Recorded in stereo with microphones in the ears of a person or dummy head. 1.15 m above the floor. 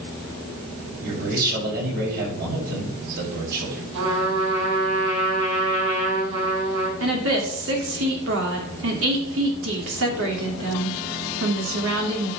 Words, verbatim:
Your grace shall at any rate have one of them, said Lord Chiltern. An abyss six feet broad and eight feet deep separated them from the surrounding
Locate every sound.
1.0 s a man speaking: 60° right (ahead or behind), 7 m
3.9 s a trumpet: 70° right (ahead or behind), 6 m
7.0 s a woman speaking: 75° right (ahead or behind), 2.5 m